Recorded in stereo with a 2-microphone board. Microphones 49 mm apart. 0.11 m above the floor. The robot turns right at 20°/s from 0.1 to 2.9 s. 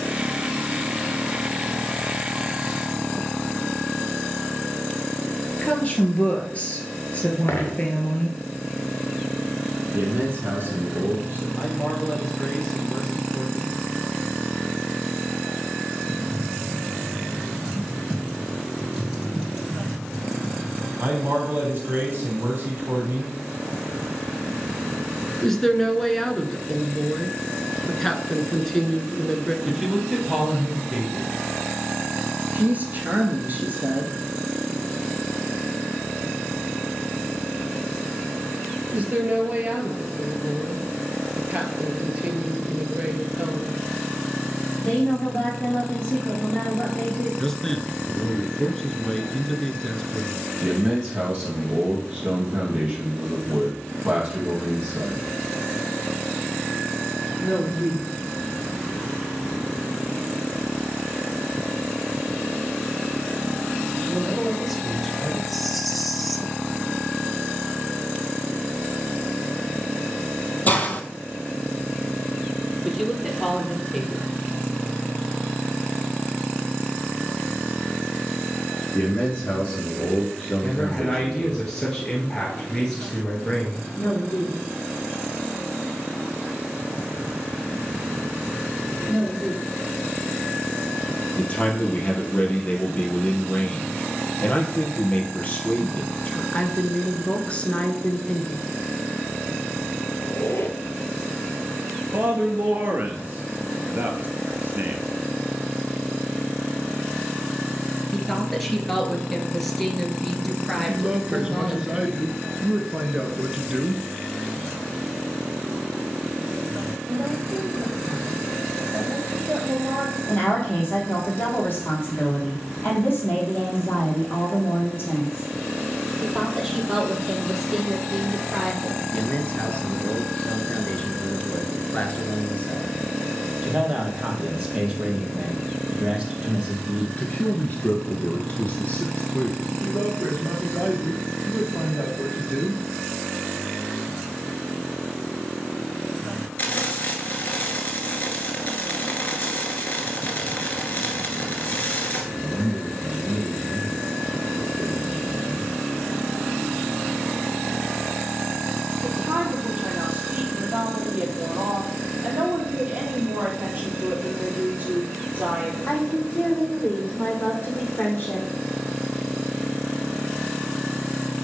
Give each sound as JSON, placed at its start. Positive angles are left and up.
{"t": 5.6, "sound": "a woman speaking", "side_deg": 30, "distance_m": 2.5}
{"t": 7.5, "sound": "a dropped coin", "side_deg": 55, "distance_m": 3.0}
{"t": 9.9, "sound": "a man speaking", "side_deg": -50, "distance_m": 3.5}
{"t": 11.6, "sound": "a man speaking", "side_deg": 20, "distance_m": 4.0}
{"t": 16.1, "sound": "typing on a keyboard", "side_deg": -20, "distance_m": 3.0}
{"t": 21.0, "sound": "a man speaking", "side_deg": -45, "distance_m": 4.0}
{"t": 25.4, "sound": "a woman speaking", "side_deg": 10, "distance_m": 1.1}
{"t": 29.6, "sound": "a man speaking", "side_deg": -5, "distance_m": 3.0}
{"t": 32.5, "sound": "a woman speaking", "side_deg": -40, "distance_m": 1.7}
{"t": 38.9, "sound": "a woman speaking", "side_deg": -30, "distance_m": 2.0}
{"t": 44.8, "sound": "a woman speaking", "side_deg": 25, "distance_m": 5.0}
{"t": 47.4, "sound": "a man speaking", "side_deg": 10, "distance_m": 1.2}
{"t": 50.6, "sound": "a man speaking", "side_deg": -20, "distance_m": 3.0}
{"t": 57.3, "sound": "a woman speaking", "side_deg": 15, "distance_m": 4.5}
{"t": 64.1, "sound": "a man speaking", "side_deg": -5, "distance_m": 4.0}
{"t": 65.5, "sound": "a rattle", "side_deg": 0, "distance_m": 1.3}
{"t": 70.7, "sound": "a hiss", "side_deg": 35, "distance_m": 1.1}
{"t": 72.8, "sound": "a man speaking", "side_deg": 5, "distance_m": 2.5}
{"t": 78.9, "sound": "a man speaking", "side_deg": 35, "distance_m": 5.0}
{"t": 80.6, "sound": "a man speaking", "side_deg": 15, "distance_m": 2.0}
{"t": 83.9, "sound": "a woman speaking", "side_deg": 45, "distance_m": 5.0}
{"t": 89.0, "sound": "a woman speaking", "side_deg": 0, "distance_m": 4.0}
{"t": 91.4, "sound": "a man speaking", "side_deg": 30, "distance_m": 2.0}
{"t": 96.5, "sound": "a woman speaking", "side_deg": 25, "distance_m": 1.1}
{"t": 100.2, "sound": "a squeak", "side_deg": 50, "distance_m": 1.6}
{"t": 102.1, "sound": "a man speaking", "side_deg": -40, "distance_m": 1.5}
{"t": 108.1, "sound": "a woman speaking", "side_deg": 5, "distance_m": 1.9}
{"t": 110.8, "sound": "a man speaking", "side_deg": -20, "distance_m": 1.4}
{"t": 117.1, "sound": "a woman speaking", "side_deg": -30, "distance_m": 4.0}
{"t": 120.3, "sound": "a woman speaking", "side_deg": 40, "distance_m": 4.0}
{"t": 126.2, "sound": "a woman speaking", "side_deg": -15, "distance_m": 3.5}
{"t": 129.1, "sound": "a man speaking", "side_deg": 30, "distance_m": 1.6}
{"t": 133.6, "sound": "a man speaking", "side_deg": -25, "distance_m": 3.0}
{"t": 137.2, "sound": "a man speaking", "side_deg": 30, "distance_m": 1.4}
{"t": 139.7, "sound": "a man speaking", "side_deg": 40, "distance_m": 3.5}
{"t": 146.6, "sound": "frying", "side_deg": 35, "distance_m": 1.8}
{"t": 152.3, "sound": "a man speaking", "side_deg": -25, "distance_m": 3.0}
{"t": 158.9, "sound": "a woman speaking", "side_deg": -30, "distance_m": 3.5}
{"t": 165.9, "sound": "a woman speaking", "side_deg": 40, "distance_m": 4.5}